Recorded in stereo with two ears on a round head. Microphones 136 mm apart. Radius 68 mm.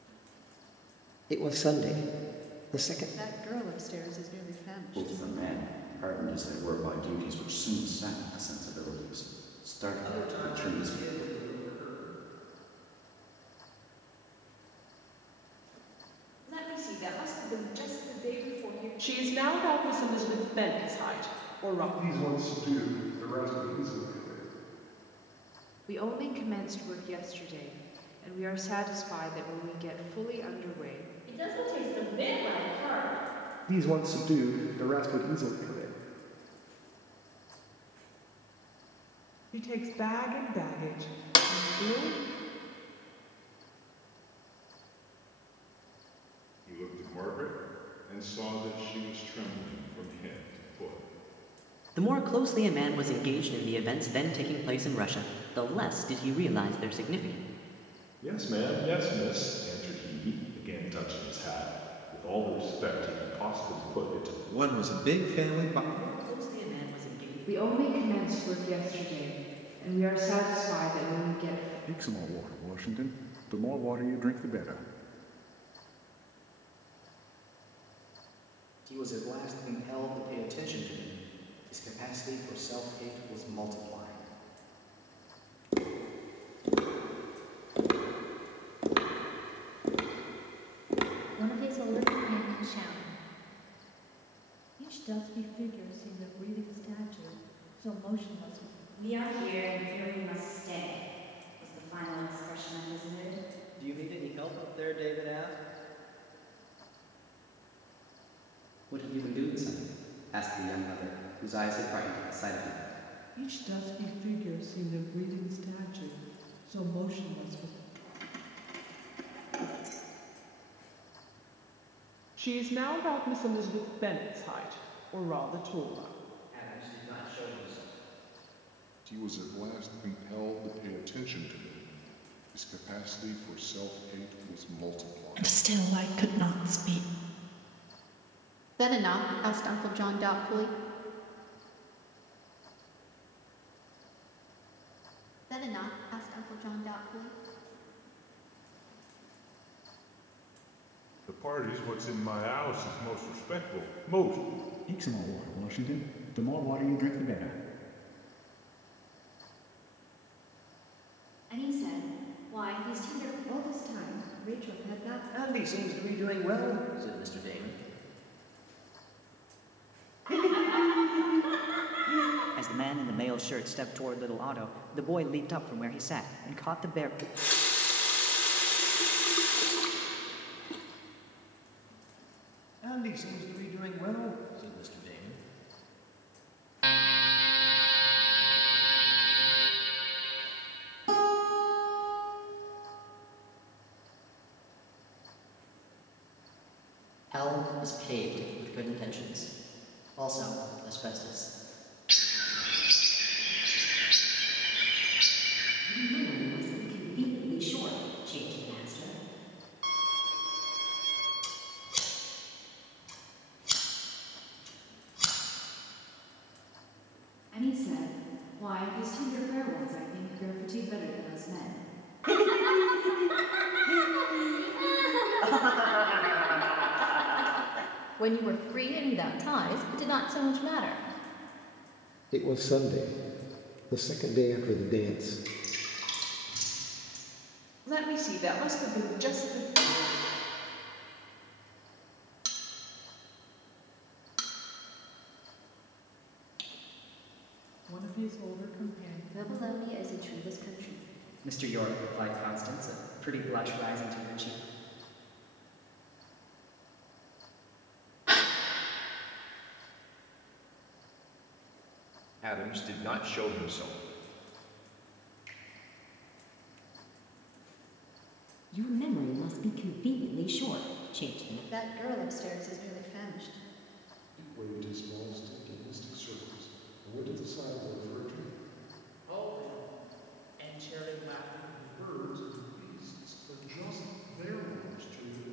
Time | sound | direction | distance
1.3 | a man speaking | centre (ahead or behind) | 0.7 m
3.2 | a woman speaking | centre (ahead or behind) | 0.8 m
5.0 | a man speaking | 25° right (ahead or behind) | 1.6 m
10.0 | a man speaking | 65° right (ahead or behind) | 4 m
16.5 | a woman speaking | 15° right (ahead or behind) | 2.5 m
19.0 | a woman speaking | 20° right (ahead or behind) | 1.4 m
22.0 | a man speaking | 15° right (ahead or behind) | 3.5 m
25.9 | a woman speaking | centre (ahead or behind) | 0.9 m
31.3 | a woman speaking | 45° right (ahead or behind) | 4 m
33.7 | a man speaking | 25° right (ahead or behind) | 0.6 m
39.5 | a woman speaking | 20° left (ahead or behind) | 0.7 m
41.4 | a snare drum | 30° left (ahead or behind) | 0.8 m
46.7 | a man speaking | 5° left (ahead or behind) | 3 m
52.0 | a man speaking | 10° right (ahead or behind) | 0.8 m
58.2 | a man speaking | 10° right (ahead or behind) | 1.2 m
64.5 | a man speaking | 50° right (ahead or behind) | 0.7 m
65.9 | a man speaking | 75° right (ahead or behind) | 2 m
67.5 | a woman speaking | 15° right (ahead or behind) | 1.3 m
71.9 | a man speaking | 15° right (ahead or behind) | 0.5 m
78.9 | a man speaking | 25° right (ahead or behind) | 2.5 m
85.7 | tapping | 35° right (ahead or behind) | 0.6 m
91.4 | a woman speaking | 25° right (ahead or behind) | 1.3 m
94.8 | a woman speaking | 10° left (ahead or behind) | 1.2 m
99.0 | a woman speaking | 60° right (ahead or behind) | 2.5 m
103.8 | a man speaking | 35° right (ahead or behind) | 1.0 m
108.9 | a man speaking | 20° right (ahead or behind) | 1.0 m
113.4 | a woman speaking | 55° right (ahead or behind) | 1.2 m
118.0 | keys jangling | 25° right (ahead or behind) | 0.9 m
122.4 | a woman speaking | 20° right (ahead or behind) | 0.5 m
126.5 | a man speaking | 80° right | 2.5 m
129.1 | a man speaking | 40° right (ahead or behind) | 0.9 m
135.4 | a woman speaking | 55° right (ahead or behind) | 0.7 m
138.8 | a woman speaking | 25° right (ahead or behind) | 0.8 m
145.5 | a woman speaking | 20° left (ahead or behind) | 1.1 m
151.3 | a man speaking | 15° left (ahead or behind) | 0.8 m
154.9 | a man speaking | 45° left (ahead or behind) | 0.8 m
161.5 | a woman speaking | 10° right (ahead or behind) | 2 m
163.5 | a woman speaking | 55° right (ahead or behind) | 1.2 m
165.3 | a man speaking | 20° right (ahead or behind) | 1.0 m
170.3 | laughter | 15° right (ahead or behind) | 0.8 m
172.6 | a man speaking | 5° right (ahead or behind) | 0.6 m
177.2 | a running tap | 10° left (ahead or behind) | 0.6 m
182.8 | a man speaking | 25° left (ahead or behind) | 0.9 m
186.8 | a buzzer | 20° right (ahead or behind) | 0.7 m
191.1 | a guitar | 55° right (ahead or behind) | 3 m
197.3 | a man speaking | 5° right (ahead or behind) | 1.8 m
202.1 | a bird | 10° right (ahead or behind) | 1.2 m
205.8 | a woman speaking | centre (ahead or behind) | 4 m
209.8 | a violin | 70° right (ahead or behind) | 0.9 m
211.4 | scissors | centre (ahead or behind) | 1.4 m
217.5 | a woman speaking | 5° left (ahead or behind) | 2.5 m
222.2 | laughter | 15° right (ahead or behind) | 0.6 m
228.2 | a woman speaking | 20° left (ahead or behind) | 0.9 m
232.3 | a man speaking | 30° left (ahead or behind) | 0.5 m
235.4 | dripping | 35° right (ahead or behind) | 2.0 m
237.9 | a woman speaking | 20° right (ahead or behind) | 1.4 m
239.8 | a snare drum | 50° right (ahead or behind) | 2 m
242.4 | a bell | 30° right (ahead or behind) | 1.0 m
247.9 | a woman speaking | 25° left (ahead or behind) | 1.0 m
249.3 | a woman speaking | 20° right (ahead or behind) | 1.5 m
251.4 | a man speaking | 60° right (ahead or behind) | 1.6 m
258.3 | a gasp | 15° right (ahead or behind) | 1.0 m
262.4 | a man speaking | 5° right (ahead or behind) | 1.2 m
265.5 | a finger snap | 25° right (ahead or behind) | 1.8 m
268.7 | a woman speaking | 35° left (ahead or behind) | 0.9 m
271.7 | a woman speaking | centre (ahead or behind) | 1.5 m
274.4 | a man speaking | 40° right (ahead or behind) | 2.5 m
279.3 | a woman speaking | 80° right | 2.5 m
281.5 | a man speaking | 75° right (ahead or behind) | 2.5 m